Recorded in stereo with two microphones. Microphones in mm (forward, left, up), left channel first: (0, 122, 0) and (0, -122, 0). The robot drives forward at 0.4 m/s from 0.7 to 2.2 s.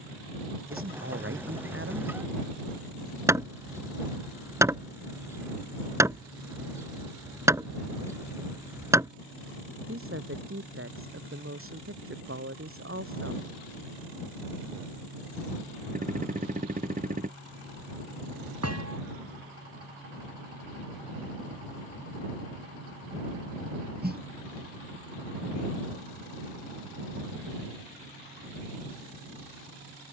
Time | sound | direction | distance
0.7 | a man speaking | 60° right (ahead or behind) | ?
3.3 | hammering | 10° right (ahead or behind) | ?
9.9 | a woman speaking | 60° right (ahead or behind) | ?
15.9 | a gunshot | 35° right (ahead or behind) | ?
18.6 | a thud | 85° right | ?
24.0 | a snare drum | 40° right (ahead or behind) | ?